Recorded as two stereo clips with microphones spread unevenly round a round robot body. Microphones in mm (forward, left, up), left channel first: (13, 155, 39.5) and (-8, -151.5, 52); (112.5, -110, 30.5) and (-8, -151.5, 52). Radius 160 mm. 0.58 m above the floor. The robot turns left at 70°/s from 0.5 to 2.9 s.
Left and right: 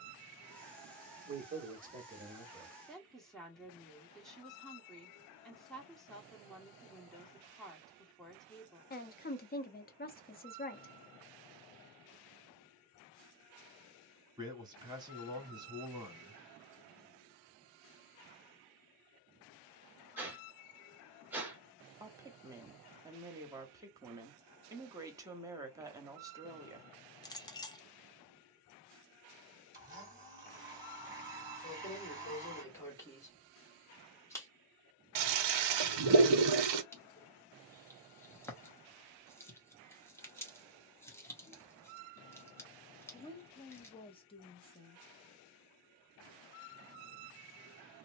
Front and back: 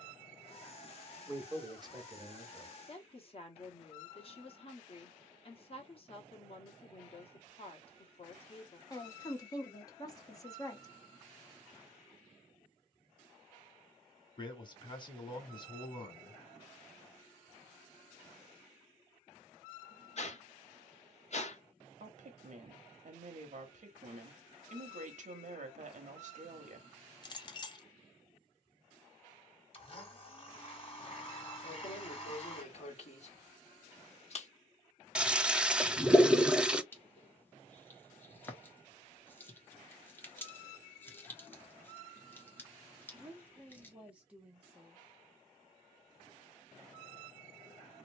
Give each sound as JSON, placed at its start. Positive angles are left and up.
{"t": 1.3, "sound": "a man speaking", "azimuth_deg": -85, "distance_m": 1.2}
{"t": 2.9, "sound": "a woman speaking", "azimuth_deg": 0, "distance_m": 1.3}
{"t": 8.9, "sound": "a woman speaking", "azimuth_deg": 45, "distance_m": 0.7}
{"t": 14.4, "sound": "a man speaking", "azimuth_deg": -20, "distance_m": 1.8}
{"t": 20.2, "sound": "a whoosh", "azimuth_deg": -10, "distance_m": 1.0}
{"t": 22.0, "sound": "a woman speaking", "azimuth_deg": -175, "distance_m": 0.9}
{"t": 27.2, "sound": "a clink", "azimuth_deg": 15, "distance_m": 0.6}
{"t": 29.7, "sound": "a blender", "azimuth_deg": -15, "distance_m": 1.7}
{"t": 31.6, "sound": "keys jangling", "azimuth_deg": 5, "distance_m": 1.3}
{"t": 35.1, "sound": "a toilet flushing", "azimuth_deg": -85, "distance_m": 0.5}
{"t": 36.9, "sound": "crushing", "azimuth_deg": 20, "distance_m": 0.9}
{"t": 43.1, "sound": "a woman speaking", "azimuth_deg": 110, "distance_m": 0.6}